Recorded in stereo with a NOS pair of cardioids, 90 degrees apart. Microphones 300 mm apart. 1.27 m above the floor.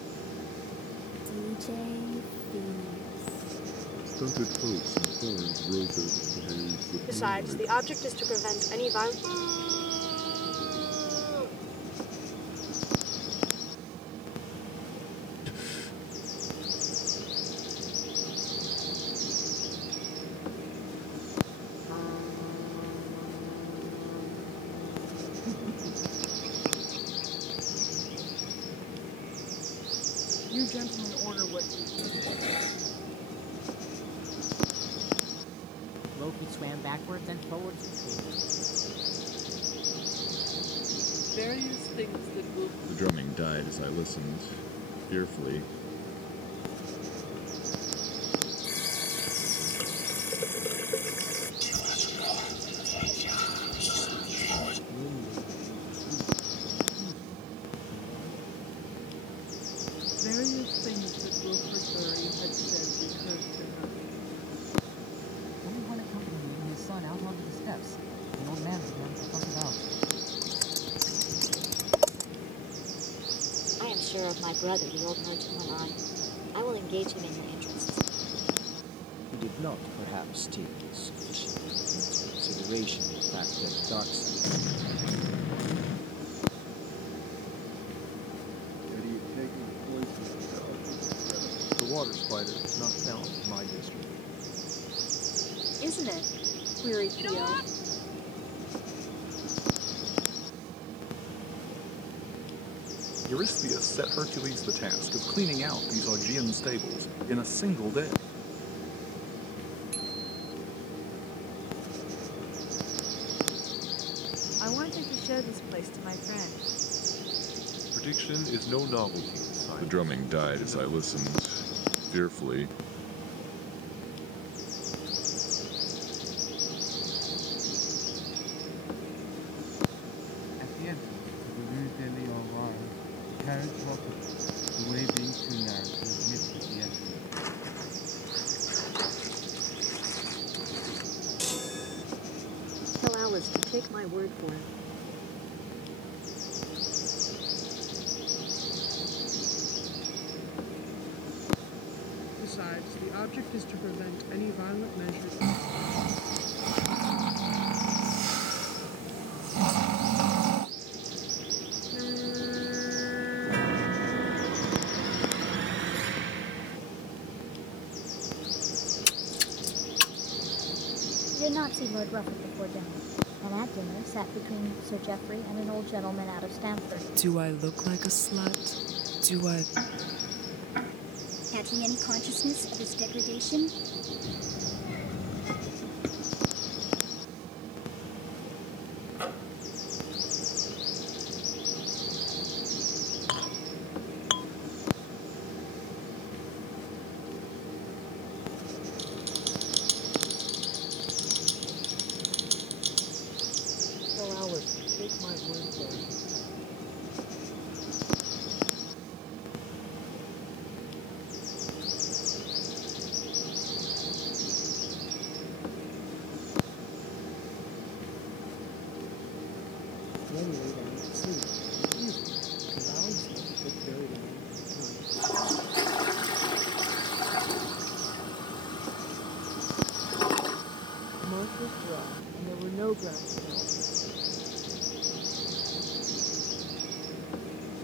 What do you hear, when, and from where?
1.2 s a woman speaking: 15° right; by 3.6 s 25° left
4.1 s a man speaking: 10° right
7.1 s a woman speaking: straight ahead
9.2 s a scream: 60° right
15.5 s breathing: 45° left
21.9 s a trumpet: 55° left
25.4 s laughter: 30° right
30.5 s a woman speaking: 5° left
32.0 s dishes clattering: 20° left
36.1 s a man speaking: 10° right
41.3 s a woman speaking: 30° left
42.9 s a man speaking: 25° left
48.6 s a running tap: 10° left
51.6 s whispering: 20° left
54.9 s a man speaking: 25° left
60.2 s a woman speaking: 45° left
65.7 s a man speaking: 10° right
70.4 s scissors: 10° right
73.8 s a woman speaking: 20° right
79.3 s a man speaking: 20° right
84.4 s an explosion: 45° left
88.9 s a man speaking: 50° right
91.8 s a man speaking: 15° left
95.8 s a woman speaking: 10° left
97.2 s a shout: 45° left
103.3 s a man speaking: 5° right
109.9 s a bicycle bell: 35° right
114.6 s a woman speaking: 60° left
118.0 s a man speaking: 55° left
119.8 s a man speaking: 40° right
130.6 s a man speaking: 35° left
137.3 s footsteps: 10° left
141.4 s a chime: straight ahead
143.0 s a woman speaking: 40° right
152.4 s a woman speaking: 55° left
155.4 s snoring: 65° right
161.9 s a flute: 40° left
163.5 s a chime: 40° right
168.8 s a splash: 50° left
171.3 s a woman speaking: 15° right
177.2 s a woman speaking: 60° right
179.8 s ticking: 35° right
181.5 s a woman speaking: 30° right
184.2 s a child speaking: 40° left
185.8 s a drawer: 5° right
189.2 s a microwave: 5° right
193.3 s a clink: 40° left
199.0 s typing on a keyboard: 20° right
204.1 s a woman speaking: 5° right
220.3 s a man speaking: 35° left
225.2 s a toilet flushing: 15° left
231.2 s a woman speaking: 20° right